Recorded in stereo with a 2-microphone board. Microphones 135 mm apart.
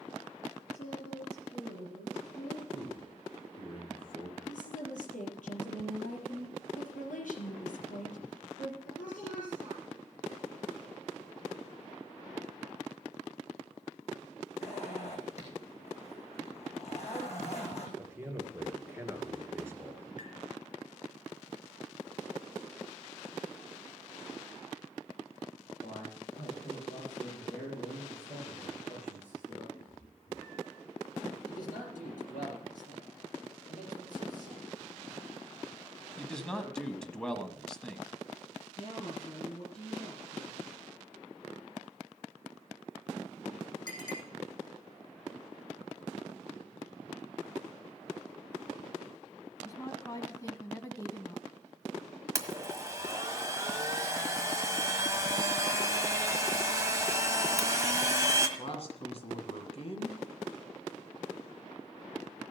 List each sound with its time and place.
0.7 s a woman speaking: 45° left (ahead or behind), 4.5 m
2.7 s a man speaking: 40° left (ahead or behind), 4.5 m
4.5 s a woman speaking: 75° left (ahead or behind), 5 m
8.8 s a woman speaking: 75° left (ahead or behind), 6 m
14.6 s a zipper: 55° left (ahead or behind), 4.5 m
18.0 s a man speaking: 20° right (ahead or behind), 2.5 m
20.2 s tapping: 65° left (ahead or behind), 3.5 m
25.8 s a man speaking: 50° left (ahead or behind), 7.5 m
29.7 s a cat meowing: 50° left (ahead or behind), 8.5 m
31.5 s a man speaking: 70° left (ahead or behind), 6 m
36.2 s a man speaking: 5° left (ahead or behind), 1.3 m
38.8 s a woman speaking: 55° left (ahead or behind), 3 m
43.9 s a clink: 30° left (ahead or behind), 5 m
49.6 s a woman speaking: 25° left (ahead or behind), 1.5 m
52.4 s a blender: 25° right (ahead or behind), 1.5 m
58.6 s a man speaking: 50° left (ahead or behind), 2.5 m